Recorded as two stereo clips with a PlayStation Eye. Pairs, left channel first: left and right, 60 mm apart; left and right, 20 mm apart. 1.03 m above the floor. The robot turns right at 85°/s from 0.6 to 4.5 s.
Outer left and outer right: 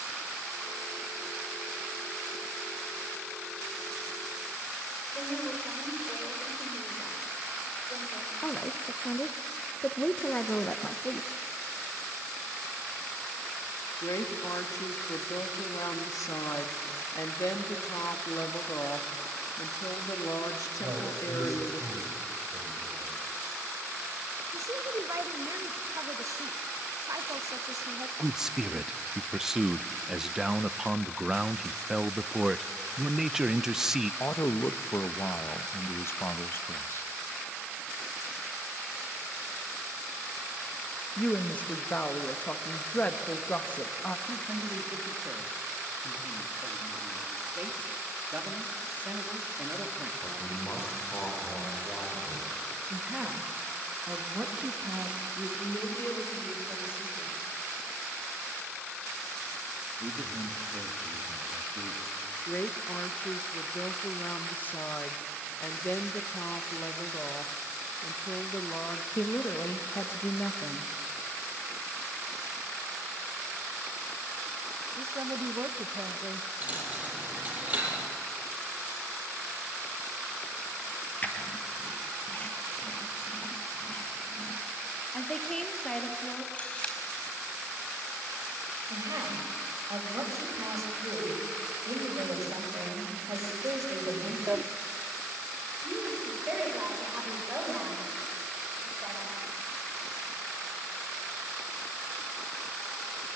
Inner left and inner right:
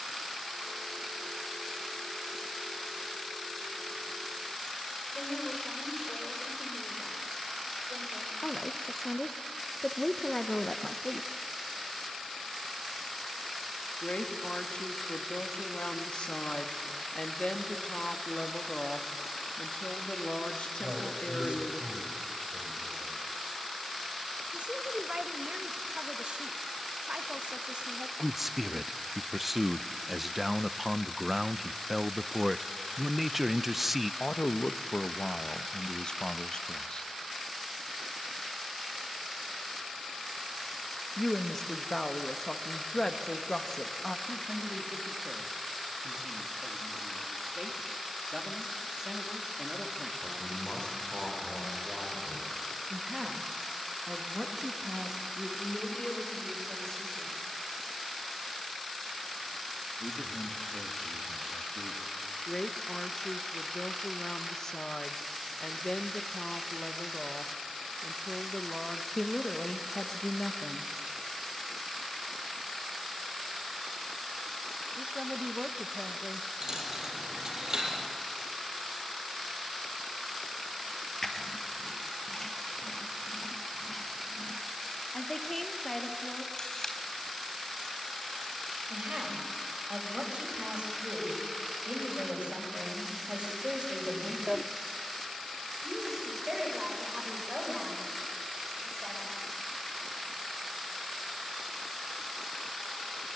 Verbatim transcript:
Alright, that sounded. But wait till I roll up my sleeve. Great arches were built around the side, and then the top leveled off until the large temple area was reached. There seems to be writing merely to cover the seat. Trifolk such as he had. Good spirit, he pursued, as down upon the ground he fell before it. Your nature intercede. Otto looked for a while into his father's face. You and Mister Bowley are talking dreadful gossip. Our two hundred fifty-third contains appointments in the United States, governors, senators, and other friends. But we must talk more quietly. And half of what you passed we may be able to do for the secret. Abraham prepared to leave himself breathing. Great arches were built around the sides, and then the top leveled off until the large... He literally had to do nothing. This remedy worked, apparently. As they came inside a floor... And half of what she passed through, in the way of suffering, has scarcely been hinted. You must be very glad to have me go now, he said.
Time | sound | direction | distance
5.1 | a woman speaking | 25° left (ahead or behind) | 3.5 m
8.4 | a woman speaking | 25° left (ahead or behind) | 0.7 m
14.0 | a woman speaking | 70° left (ahead or behind) | 1.7 m
20.8 | a man speaking | 85° right | 4.5 m
24.5 | a woman speaking | 70° right (ahead or behind) | 1.2 m
28.2 | a man speaking | 10° right (ahead or behind) | 0.5 m
34.2 | a man speaking | 45° left (ahead or behind) | 0.6 m
41.2 | a woman speaking | 25° left (ahead or behind) | 0.9 m
44.3 | a man speaking | 25° right (ahead or behind) | 2 m
50.2 | a man speaking | 50° left (ahead or behind) | 4 m
52.9 | a woman speaking | 20° right (ahead or behind) | 1.6 m
55.6 | a woman speaking | 45° left (ahead or behind) | 3.5 m
60.0 | a man speaking | 40° right (ahead or behind) | 2.0 m
62.5 | a woman speaking | 30° left (ahead or behind) | 1.0 m
69.2 | a woman speaking | 45° left (ahead or behind) | 1.3 m
75.0 | a woman speaking | 55° right (ahead or behind) | 0.9 m
76.6 | a dropped coin | 25° right (ahead or behind) | 4 m
81.2 | a squeak | 30° left (ahead or behind) | 2 m
85.1 | a woman speaking | 10° left (ahead or behind) | 1.8 m
86.5 | a camera shutter | 25° left (ahead or behind) | 4 m
88.9 | a woman speaking | 70° right (ahead or behind) | 6 m
94.5 | a drawer | 35° right (ahead or behind) | 0.6 m
95.8 | a woman speaking | 20° right (ahead or behind) | 5.5 m